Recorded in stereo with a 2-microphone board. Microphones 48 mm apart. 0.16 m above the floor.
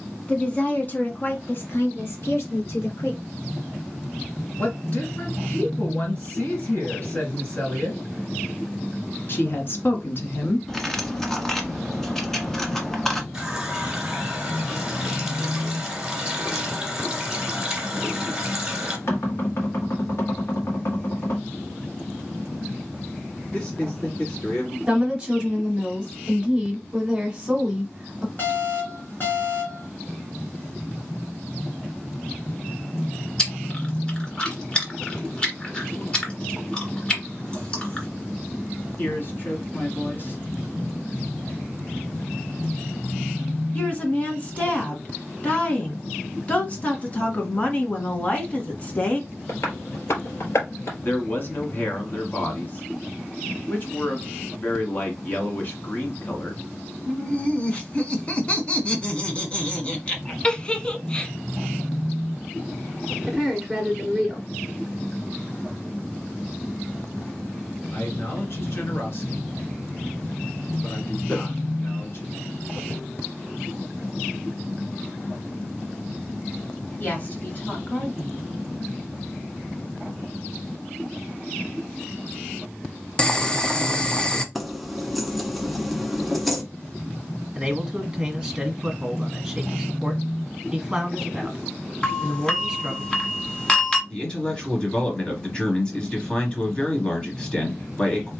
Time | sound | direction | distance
0.3 | a woman speaking | 25° left (ahead or behind) | 1.2 m
4.6 | a woman speaking | 35° left (ahead or behind) | 3 m
9.3 | a woman speaking | 50° left (ahead or behind) | 1.6 m
10.7 | cutlery clinking | 10° left (ahead or behind) | 1.1 m
13.3 | a running tap | 15° right (ahead or behind) | 1.6 m
19.1 | knocking | 60° left (ahead or behind) | 2.5 m
23.5 | a man speaking | 25° left (ahead or behind) | 2 m
24.9 | a woman speaking | 10° right (ahead or behind) | 1.8 m
28.4 | an alarm | 45° left (ahead or behind) | 2.5 m
33.4 | chewing | 20° left (ahead or behind) | 2 m
39.0 | a man speaking | 45° left (ahead or behind) | 2 m
43.8 | a woman speaking | 30° left (ahead or behind) | 1.6 m
49.5 | tapping | 65° left (ahead or behind) | 2.5 m
51.0 | a man speaking | 40° left (ahead or behind) | 1.8 m
57.1 | laughter | 25° left (ahead or behind) | 1.4 m
60.4 | a giggle | 20° left (ahead or behind) | 0.6 m
63.3 | a woman speaking | centre (ahead or behind) | 1.6 m
67.9 | a man speaking | 55° left (ahead or behind) | 2 m
71.3 | a whoosh | 20° left (ahead or behind) | 1.3 m
77.0 | a woman speaking | 35° left (ahead or behind) | 1.9 m
83.2 | boiling | 20° left (ahead or behind) | 0.7 m
84.5 | keys jangling | centre (ahead or behind) | 0.9 m
87.5 | a man speaking | 15° right (ahead or behind) | 1.5 m
92.0 | a doorbell | 15° left (ahead or behind) | 1.5 m
94.1 | a man speaking | 20° left (ahead or behind) | 2 m